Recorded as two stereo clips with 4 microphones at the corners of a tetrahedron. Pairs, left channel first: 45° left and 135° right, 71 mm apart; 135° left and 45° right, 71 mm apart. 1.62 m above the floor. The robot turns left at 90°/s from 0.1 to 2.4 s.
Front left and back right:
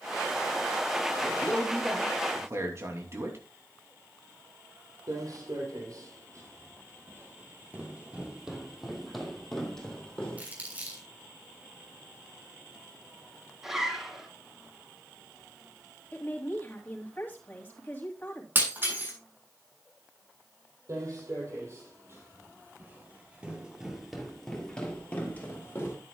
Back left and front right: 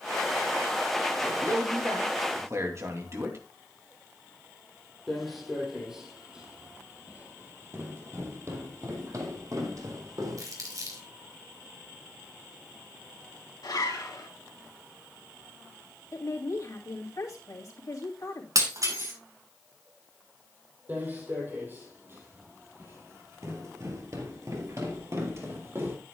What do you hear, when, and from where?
1.2 s a man speaking: 20° left, 2.5 m; by 3.4 s 90° right, 2.5 m
5.1 s footsteps: 135° right, 3 m; by 10.4 s 25° right, 3.5 m
10.4 s crumpling: 70° right, 3 m
13.6 s a zipper: 140° left, 2.5 m
16.1 s a woman speaking: 110° left, 3 m
18.6 s breaking glass: 75° right, 6 m
20.9 s footsteps: 105° right, 4 m; by 26.0 s straight ahead, 3 m